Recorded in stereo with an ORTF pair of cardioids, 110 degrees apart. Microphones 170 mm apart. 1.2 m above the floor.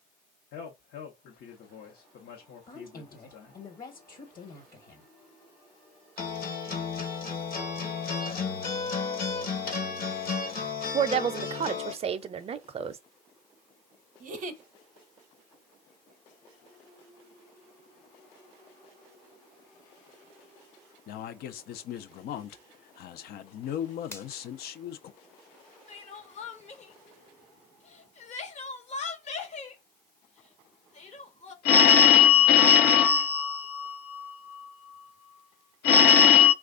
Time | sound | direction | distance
0.5 | a man speaking | 70° left | 1.0 m
2.7 | a woman speaking | 55° left | 1.4 m
6.2 | a guitar | 55° left | 1.4 m
10.9 | a woman speaking | 35° right | 0.5 m
14.2 | a giggle | 50° right | 0.7 m
21.1 | a man speaking | 65° left | 0.6 m
24.1 | a finger snap | 15° left | 0.6 m
25.9 | crying | 40° left | 0.9 m
31.6 | a phone ringing | 65° left | 0.6 m